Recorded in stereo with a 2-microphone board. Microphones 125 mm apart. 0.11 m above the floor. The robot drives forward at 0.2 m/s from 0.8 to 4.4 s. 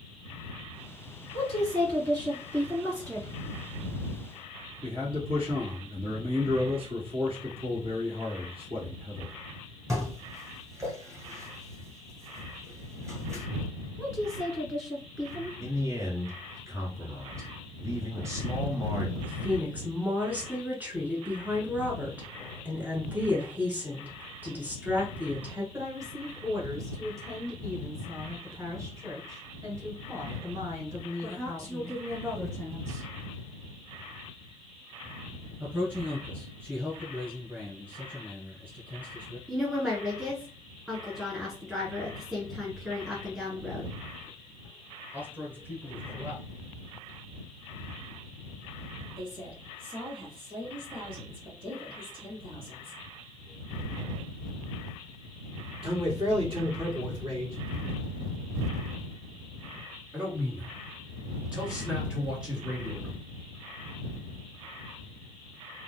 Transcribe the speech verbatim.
What do you say to a dish of beef and mustard? We had to push on, and the remainder of us were forced to pull very hard, sweating heavily. What do you say to a dish of beef and... In the end, he compromised, leaving a small margin. Phoenix modestly retreated behind Robert, and Anthea hastened to distract the attention. But I received orders to attend evensong at the parish church and to haunt the mind of Nina. Perhaps you'll give me another chance. Approaching Uncas, she held the blazing brand in such a manner as to cast his rip. You know where my rig is? Uncle John asked the driver, at the same time peering up and down the road. Off-drugs people will go up. They said, Saul hath slain his thousands, but David his ten thousands. Tongue fairly turned purple with rage. I don't mean that. Tell Snap to watch his radio.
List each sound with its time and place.
1.3 s a woman speaking: 35° right (ahead or behind), 1.9 m
4.8 s a man speaking: 50° right (ahead or behind), 1.7 m
9.9 s dishes clattering: 25° right (ahead or behind), 1.2 m
14.0 s a woman speaking: 5° right (ahead or behind), 1.4 m
15.6 s a man speaking: 25° right (ahead or behind), 1.3 m
19.2 s a woman speaking: 15° right (ahead or behind), 1.1 m
25.7 s a woman speaking: 25° right (ahead or behind), 1.3 m
31.2 s a woman speaking: centre (ahead or behind), 1.1 m
35.6 s a man speaking: 15° right (ahead or behind), 1.3 m
39.5 s a woman speaking: 5° right (ahead or behind), 1.2 m
45.1 s a man speaking: 15° right (ahead or behind), 1.2 m
49.2 s a woman speaking: 40° right (ahead or behind), 2 m
55.8 s a man speaking: 50° right (ahead or behind), 2.5 m
60.1 s a man speaking: 10° right (ahead or behind), 1.8 m